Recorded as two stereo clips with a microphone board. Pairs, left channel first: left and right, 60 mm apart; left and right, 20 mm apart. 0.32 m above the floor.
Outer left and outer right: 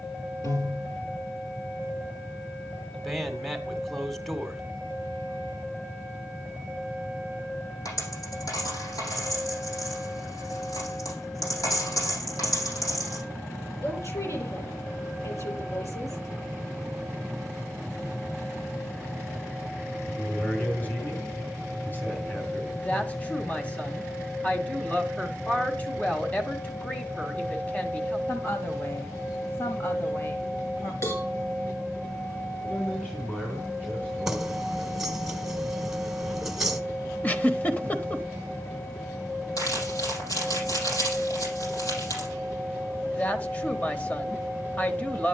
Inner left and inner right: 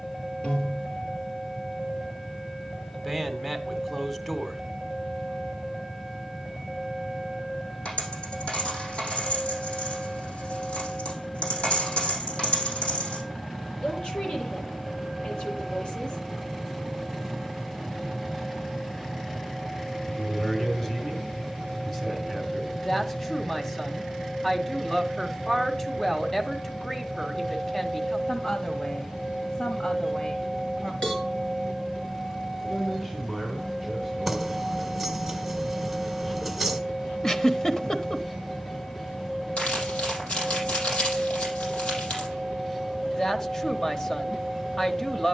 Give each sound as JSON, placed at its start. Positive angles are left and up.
{"t": 0.4, "sound": "a piano", "side_deg": 70, "distance_m": 3.5}
{"t": 2.9, "sound": "a man speaking", "side_deg": 5, "distance_m": 1.6}
{"t": 7.8, "sound": "a dropped coin", "side_deg": 85, "distance_m": 7.0}
{"t": 13.8, "sound": "a woman speaking", "side_deg": 60, "distance_m": 7.0}
{"t": 20.1, "sound": "a man speaking", "side_deg": 25, "distance_m": 3.0}
{"t": 22.8, "sound": "a woman speaking", "side_deg": 25, "distance_m": 2.5}
{"t": 28.3, "sound": "a woman speaking", "side_deg": 45, "distance_m": 1.3}
{"t": 31.0, "sound": "a cowbell", "side_deg": 50, "distance_m": 4.0}
{"t": 32.6, "sound": "a man speaking", "side_deg": 20, "distance_m": 3.0}
{"t": 34.3, "sound": "keys jangling", "side_deg": -5, "distance_m": 1.5}
{"t": 37.2, "sound": "a giggle", "side_deg": 30, "distance_m": 1.0}
{"t": 39.6, "sound": "crumpling", "side_deg": 85, "distance_m": 6.0}
{"t": 43.1, "sound": "a woman speaking", "side_deg": 25, "distance_m": 1.0}